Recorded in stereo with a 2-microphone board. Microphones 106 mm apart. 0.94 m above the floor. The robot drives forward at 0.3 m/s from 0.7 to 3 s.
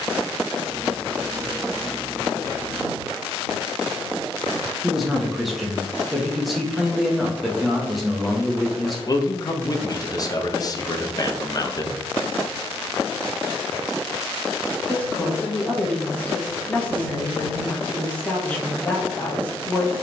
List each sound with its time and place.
4.8 s a man speaking: centre (ahead or behind), 1.2 m
9.1 s a man speaking: 35° left (ahead or behind), 0.7 m
14.9 s a woman speaking: 10° left (ahead or behind), 1.5 m